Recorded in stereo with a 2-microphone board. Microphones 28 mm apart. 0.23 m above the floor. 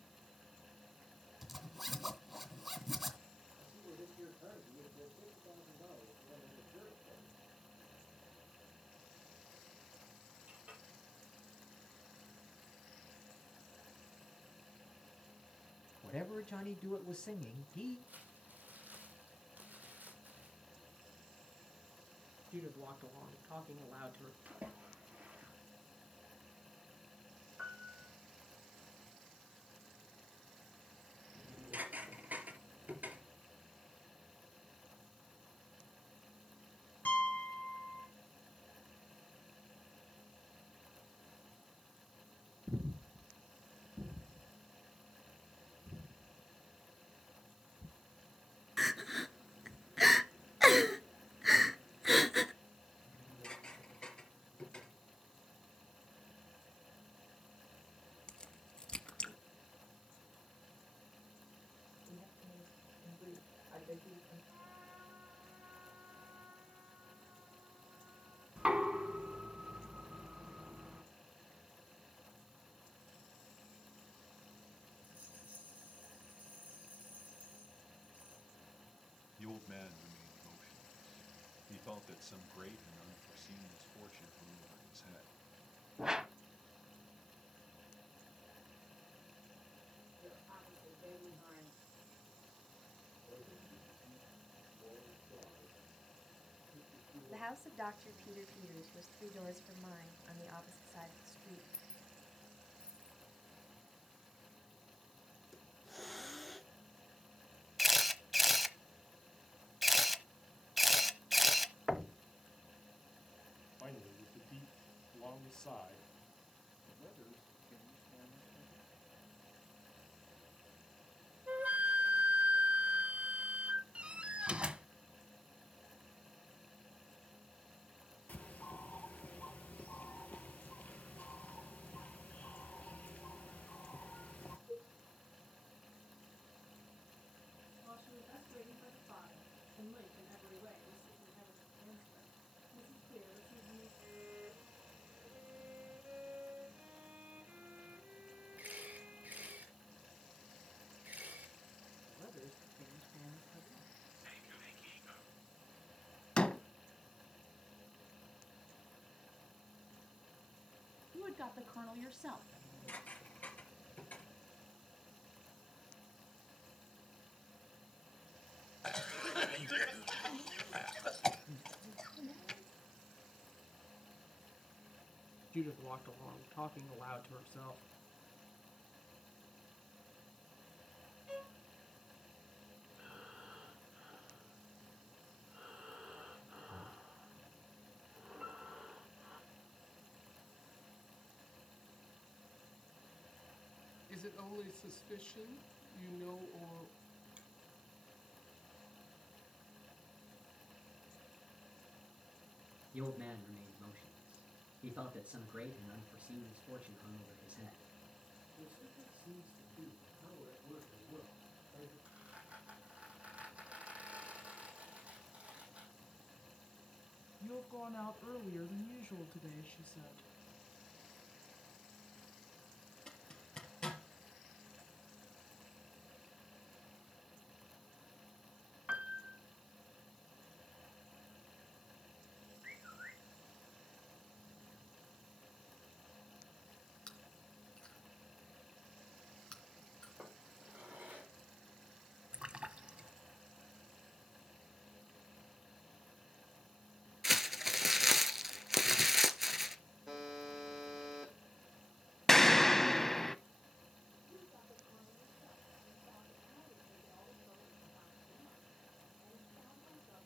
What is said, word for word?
Whatever Johnny Dewitt was singing, he... Judith walked along, talking aloud to her. The old man remained motionless. He felt that some great and unforeseen misfortune hung over his head. They're obviously deadly harm. The house of Doctor Peter Peters was three doors from mine on the opposite side of the street. Finally, with the beat along the side, the letters changed hands. You had got the Colonel yourself. Judith walked along, talking aloud to herself. Is it only suspicion, you know, or... The old man remained motionless. He felt that some great and unforeseen misfortune hung over his head. Well, that seems to be power at work as well. You've gone out earlier than usual today, she said.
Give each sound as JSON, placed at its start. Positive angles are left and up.
{"t": 1.4, "sound": "a zipper", "side_deg": -5, "distance_m": 1.9}
{"t": 3.6, "sound": "a man speaking", "side_deg": -65, "distance_m": 5.5}
{"t": 10.5, "sound": "a clink", "side_deg": -55, "distance_m": 4.0}
{"t": 16.0, "sound": "a man speaking", "side_deg": 30, "distance_m": 1.2}
{"t": 18.1, "sound": "crumpling", "side_deg": -75, "distance_m": 5.5}
{"t": 22.5, "sound": "a woman speaking", "side_deg": -55, "distance_m": 2.5}
{"t": 24.4, "sound": "a splash", "side_deg": -65, "distance_m": 4.5}
{"t": 27.6, "sound": "a piano", "side_deg": -25, "distance_m": 3.0}
{"t": 31.4, "sound": "dishes clattering", "side_deg": -75, "distance_m": 3.0}
{"t": 37.0, "sound": "a piano", "side_deg": 65, "distance_m": 2.5}
{"t": 42.7, "sound": "breathing", "side_deg": -80, "distance_m": 0.8}
{"t": 48.8, "sound": "crying", "side_deg": -5, "distance_m": 0.7}
{"t": 53.1, "sound": "dishes clattering", "side_deg": 35, "distance_m": 3.0}
{"t": 58.3, "sound": "a crack", "side_deg": 35, "distance_m": 1.0}
{"t": 62.1, "sound": "a woman speaking", "side_deg": -70, "distance_m": 9.0}
{"t": 64.5, "sound": "a trumpet", "side_deg": -80, "distance_m": 9.5}
{"t": 68.6, "sound": "knocking", "side_deg": -40, "distance_m": 2.0}
{"t": 75.0, "sound": "a rattle", "side_deg": -70, "distance_m": 6.0}
{"t": 79.4, "sound": "a man speaking", "side_deg": 10, "distance_m": 0.9}
{"t": 86.0, "sound": "a whoosh", "side_deg": -20, "distance_m": 0.9}
{"t": 90.2, "sound": "a woman speaking", "side_deg": -70, "distance_m": 5.0}
{"t": 93.3, "sound": "a man speaking", "side_deg": -55, "distance_m": 8.0}
{"t": 97.3, "sound": "a woman speaking", "side_deg": -15, "distance_m": 1.2}
{"t": 101.7, "sound": "keys jangling", "side_deg": 30, "distance_m": 0.8}
{"t": 105.5, "sound": "a hiss", "side_deg": 0, "distance_m": 0.9}
{"t": 107.8, "sound": "a camera shutter", "side_deg": 0, "distance_m": 0.9}
{"t": 111.9, "sound": "knocking", "side_deg": -15, "distance_m": 0.8}
{"t": 113.8, "sound": "a man speaking", "side_deg": 25, "distance_m": 1.8}
{"t": 116.9, "sound": "a man speaking", "side_deg": 5, "distance_m": 4.0}
{"t": 121.5, "sound": "a flute", "side_deg": -65, "distance_m": 0.6}
{"t": 124.0, "sound": "a door slam", "side_deg": -40, "distance_m": 1.2}
{"t": 128.3, "sound": "a bird", "side_deg": 70, "distance_m": 1.0}
{"t": 134.7, "sound": "a cowbell", "side_deg": -60, "distance_m": 7.5}
{"t": 137.8, "sound": "a woman speaking", "side_deg": -80, "distance_m": 6.5}
{"t": 144.0, "sound": "a violin", "side_deg": -65, "distance_m": 1.7}
{"t": 148.6, "sound": "a camera shutter", "side_deg": -70, "distance_m": 5.0}
{"t": 152.1, "sound": "a man speaking", "side_deg": 30, "distance_m": 2.5}
{"t": 154.2, "sound": "whispering", "side_deg": -15, "distance_m": 3.0}
{"t": 156.4, "sound": "a door slam", "side_deg": 40, "distance_m": 0.9}
{"t": 161.1, "sound": "a woman speaking", "side_deg": -25, "distance_m": 1.3}
{"t": 162.5, "sound": "dishes clattering", "side_deg": 70, "distance_m": 3.0}
{"t": 168.8, "sound": "a cough", "side_deg": 20, "distance_m": 1.0}
{"t": 175.5, "sound": "a woman speaking", "side_deg": 50, "distance_m": 1.9}
{"t": 181.3, "sound": "a violin", "side_deg": -20, "distance_m": 3.0}
{"t": 182.9, "sound": "breathing", "side_deg": -35, "distance_m": 3.5}
{"t": 188.4, "sound": "a piano", "side_deg": -40, "distance_m": 4.0}
{"t": 194.1, "sound": "a woman speaking", "side_deg": 35, "distance_m": 1.2}
{"t": 197.4, "sound": "a finger snap", "side_deg": -30, "distance_m": 6.0}
{"t": 202.9, "sound": "a man speaking", "side_deg": -55, "distance_m": 2.0}
{"t": 208.6, "sound": "a man speaking", "side_deg": -60, "distance_m": 8.5}
{"t": 212.1, "sound": "a squeak", "side_deg": -50, "distance_m": 8.0}
{"t": 217.4, "sound": "a woman speaking", "side_deg": 55, "distance_m": 2.5}
{"t": 223.1, "sound": "a zipper", "side_deg": 30, "distance_m": 3.5}
{"t": 228.9, "sound": "a piano", "side_deg": -50, "distance_m": 1.2}
{"t": 232.6, "sound": "a bird", "side_deg": -35, "distance_m": 2.5}
{"t": 237.1, "sound": "chewing", "side_deg": 30, "distance_m": 3.0}
{"t": 240.2, "sound": "a drawer", "side_deg": -75, "distance_m": 5.5}
{"t": 242.3, "sound": "a splash", "side_deg": -40, "distance_m": 0.7}
{"t": 247.2, "sound": "crumpling", "side_deg": -10, "distance_m": 1.1}
{"t": 250.1, "sound": "a buzzer", "side_deg": -10, "distance_m": 2.5}
{"t": 252.3, "sound": "an explosion", "side_deg": 10, "distance_m": 0.6}
{"t": 254.2, "sound": "a woman speaking", "side_deg": -50, "distance_m": 9.0}